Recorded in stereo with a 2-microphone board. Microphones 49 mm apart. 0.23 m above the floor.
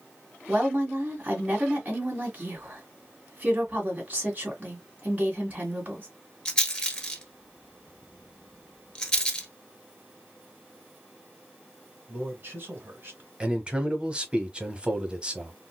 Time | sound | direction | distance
0.5 | a woman speaking | 30° right (ahead or behind) | 2.0 m
6.5 | a rattle | 15° left (ahead or behind) | 1.0 m
12.1 | a man speaking | 45° right (ahead or behind) | 1.7 m
13.4 | a man speaking | 20° right (ahead or behind) | 1.0 m